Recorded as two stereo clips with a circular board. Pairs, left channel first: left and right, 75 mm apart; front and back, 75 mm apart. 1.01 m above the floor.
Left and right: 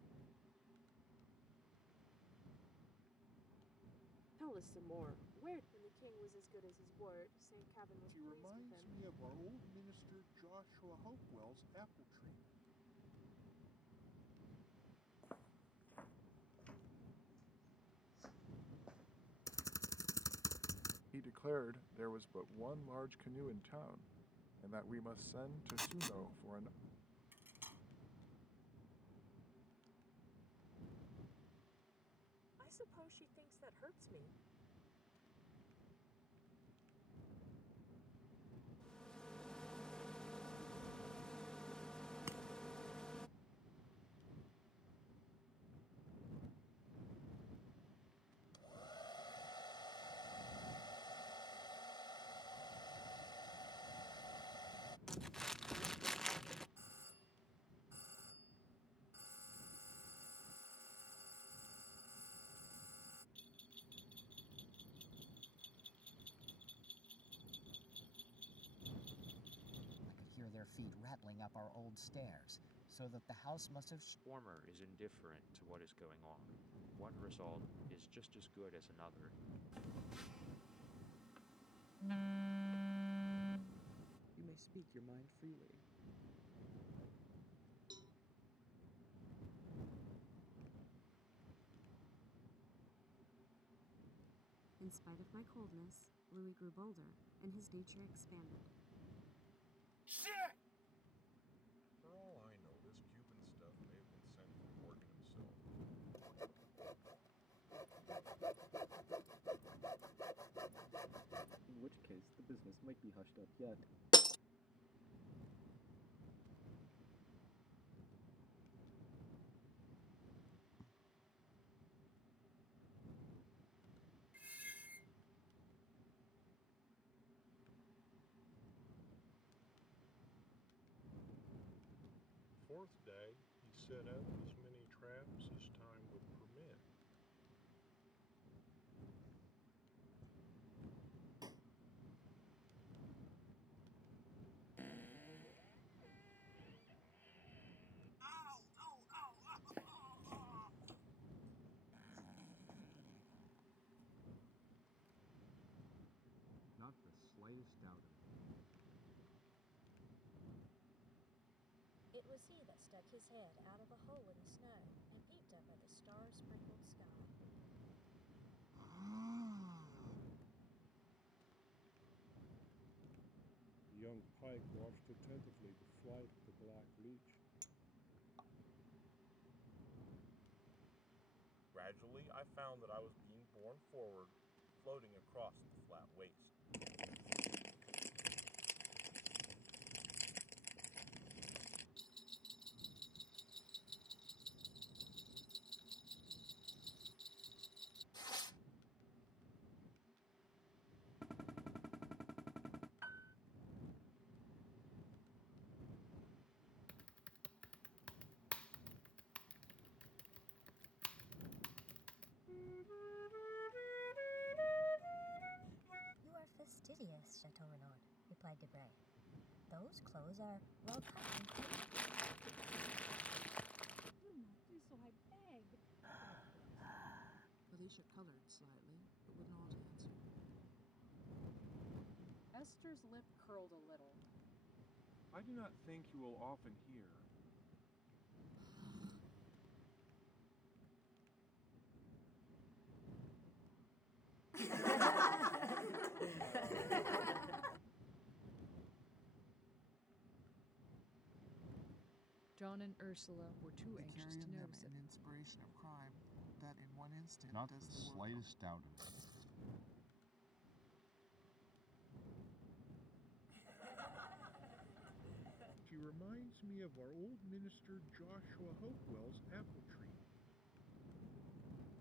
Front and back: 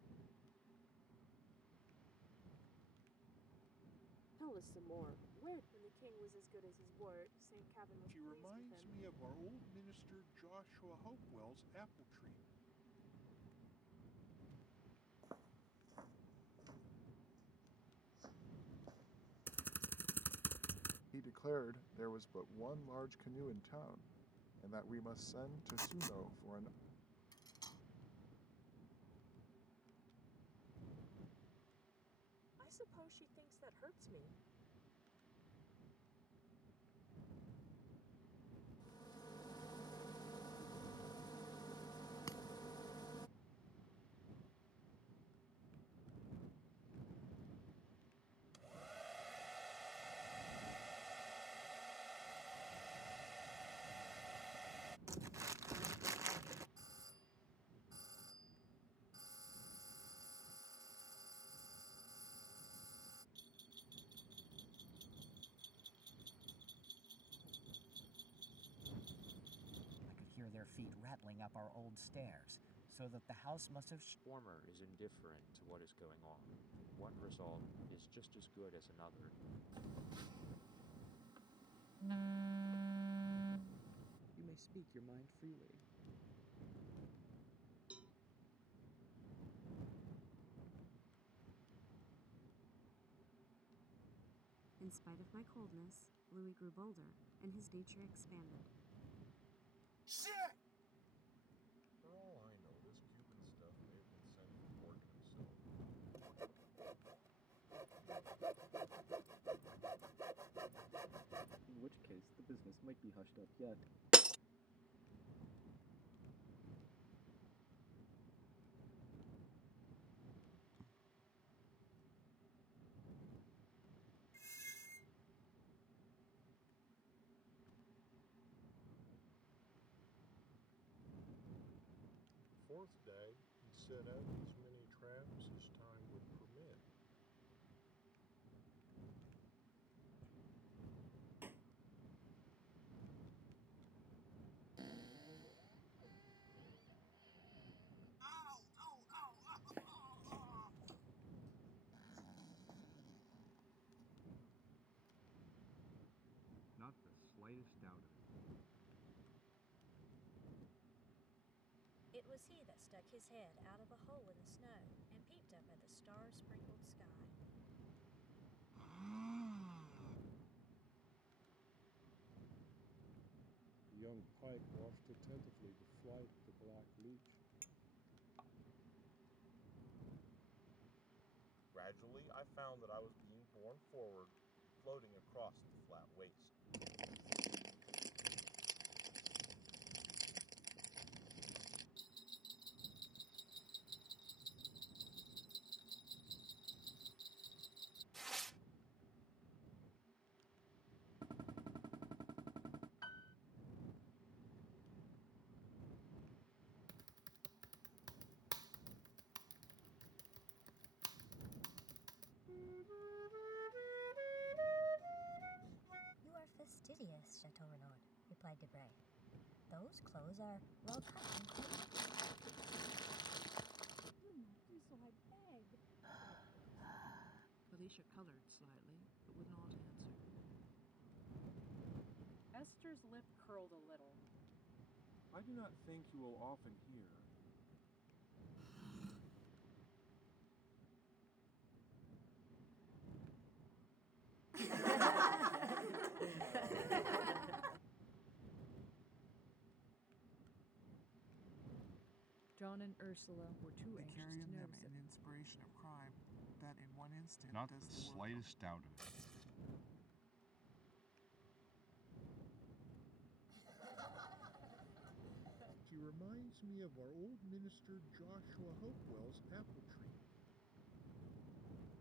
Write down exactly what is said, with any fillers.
Tell us some more. Where? When the king was as good as his word, Saint Kevin was pleased with him. He reminds me of our old minister Joshua Hopewell's apple tree. He declared there was but one large canoe in town, and that we must send to Suno for an... I suppose she thinks that hurts me. Hear their feet rattling up our old stairs, so that the house must have... Former is indifferent to what is going on. One result is just as good as another. You may speak your mind freely. In spite of my coldness, Louis grew bolder, and his nature expanded. Shit! For all I know, this Cuban stuff may have been sent from Morgan himself. In which case, the business might be hushed up yet. Fourth day, he set out as many traps as time would permit. Ow! Ow! Ow! Ow! Ow! Not the slightest doubt of it. It was he that stuck his head out of a hole in the snow and peeped up at the star-sprinkled sky. Young Pike watched attentively the flight of the black leech. Gradually, I found that I was being borne forward, floating across the flat waste. Fastidious, Chateau Renaud, replied Debray. Those clothes are well cut and clean. So I beg. Felicia colored slightly, but would not answer. Esther's lip curled a little. I do not think you will often hear. John and Ursula were too they anxious to notice it. An inspiration of crime that in one instant not does the, the slightest doubt of it. She reminds me of our old minister Joshua Hopewell's apple tree.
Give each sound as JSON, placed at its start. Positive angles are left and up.
{"t": 4.4, "sound": "a woman speaking", "azimuth_deg": -10}
{"t": 5.7, "sound": "a woman speaking", "azimuth_deg": 130}
{"t": 8.1, "sound": "a man speaking", "azimuth_deg": -85}
{"t": 15.2, "sound": "footsteps", "azimuth_deg": 150}
{"t": 19.5, "sound": "typing on a keyboard", "azimuth_deg": 60}
{"t": 21.1, "sound": "a man speaking", "azimuth_deg": -30}
{"t": 25.7, "sound": "tape being pulled", "azimuth_deg": 5}
{"t": 27.3, "sound": "cutlery clinking", "azimuth_deg": -30}
{"t": 32.6, "sound": "a woman speaking", "azimuth_deg": -140}
{"t": 38.8, "sound": "a rattle", "azimuth_deg": 15}
{"t": 42.3, "sound": "breaking glass", "azimuth_deg": -35}
{"t": 48.5, "sound": "a hair dryer", "azimuth_deg": 90}
{"t": 55.1, "sound": "crumpling", "azimuth_deg": 175}
{"t": 56.8, "sound": "a doorbell", "azimuth_deg": -140}
{"t": 63.4, "sound": "a bell", "azimuth_deg": 165}
{"t": 70.1, "sound": "a man speaking", "azimuth_deg": 125}
{"t": 74.2, "sound": "a man speaking", "azimuth_deg": -10}
{"t": 79.7, "sound": "a phone buzzing", "azimuth_deg": -170}
{"t": 84.4, "sound": "a man speaking", "azimuth_deg": -135}
{"t": 87.9, "sound": "a cowbell", "azimuth_deg": -105}
{"t": 94.8, "sound": "a woman speaking", "azimuth_deg": -130}
{"t": 100.1, "sound": "a shout", "azimuth_deg": -155}
{"t": 102.0, "sound": "a man speaking", "azimuth_deg": 180}
{"t": 106.1, "sound": "sawing", "azimuth_deg": 135}
{"t": 111.7, "sound": "a man speaking", "azimuth_deg": -135}
{"t": 114.1, "sound": "breaking glass", "azimuth_deg": 105}
{"t": 120.8, "sound": "an explosion", "azimuth_deg": 130}
{"t": 124.3, "sound": "a squeak", "azimuth_deg": -30}
{"t": 132.5, "sound": "a man speaking", "azimuth_deg": 170}
{"t": 139.2, "sound": "a whoosh", "azimuth_deg": -115}
{"t": 141.4, "sound": "a pop", "azimuth_deg": -120}
{"t": 144.8, "sound": "a cupboard door", "azimuth_deg": 155}
{"t": 148.2, "sound": "a shout", "azimuth_deg": -140}
{"t": 149.7, "sound": "footsteps", "azimuth_deg": -135}
{"t": 151.9, "sound": "a zipper", "azimuth_deg": -30}
{"t": 156.8, "sound": "a man speaking", "azimuth_deg": -110}
{"t": 162.1, "sound": "a woman speaking", "azimuth_deg": -90}
{"t": 168.7, "sound": "a blender", "azimuth_deg": -100}
{"t": 173.9, "sound": "a man speaking", "azimuth_deg": 150}
{"t": 177.6, "sound": "a clink", "azimuth_deg": -115}
{"t": 181.7, "sound": "a man speaking", "azimuth_deg": -35}
{"t": 186.7, "sound": "crushing", "azimuth_deg": 145}
{"t": 192.0, "sound": "a bell", "azimuth_deg": 10}
{"t": 198.1, "sound": "tearing paper", "azimuth_deg": 90}
{"t": 201.2, "sound": "a gunshot", "azimuth_deg": -175}
{"t": 203.0, "sound": "a piano", "azimuth_deg": -30}
{"t": 206.9, "sound": "typing on a keyboard", "azimuth_deg": 165}
{"t": 212.5, "sound": "a flute", "azimuth_deg": 150}
{"t": 216.2, "sound": "a woman speaking", "azimuth_deg": -45}
{"t": 220.9, "sound": "crumpling", "azimuth_deg": 20}
{"t": 224.2, "sound": "a woman speaking", "azimuth_deg": 15}
{"t": 226.0, "sound": "breathing", "azimuth_deg": -150}
{"t": 227.7, "sound": "a woman speaking", "azimuth_deg": -105}
{"t": 232.5, "sound": "a woman speaking", "azimuth_deg": 65}
{"t": 235.3, "sound": "a man speaking", "azimuth_deg": 15}
{"t": 238.6, "sound": "a drawer", "azimuth_deg": -85}
{"t": 244.5, "sound": "laughter", "azimuth_deg": 135}
{"t": 252.6, "sound": "a woman speaking", "azimuth_deg": -20}
{"t": 254.0, "sound": "a woman speaking", "azimuth_deg": -50}
{"t": 257.5, "sound": "a man speaking", "azimuth_deg": -90}
{"t": 259.0, "sound": "tearing paper", "azimuth_deg": -80}
{"t": 263.5, "sound": "laughter", "azimuth_deg": -150}
{"t": 265.9, "sound": "a man speaking", "azimuth_deg": 160}